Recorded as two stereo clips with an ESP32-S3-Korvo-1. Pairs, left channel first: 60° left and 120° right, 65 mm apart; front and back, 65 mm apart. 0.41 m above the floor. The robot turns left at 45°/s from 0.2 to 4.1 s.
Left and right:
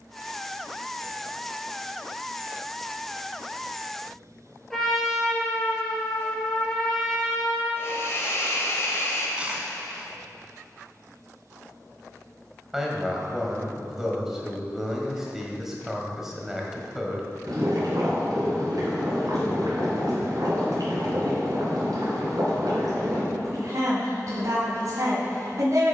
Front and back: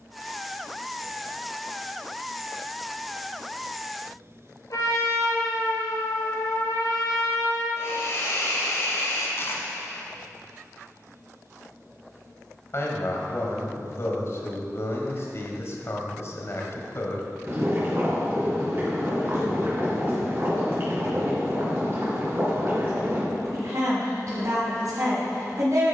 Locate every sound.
4.7 s a trumpet: 25° right, 2.5 m
7.8 s a hiss: 25° left, 1.9 m
9.4 s a dropped coin: 50° right, 1.1 m
12.7 s a man speaking: 35° right, 1.7 m
17.5 s boiling: 130° right, 3.5 m
23.3 s a woman speaking: 150° right, 2.5 m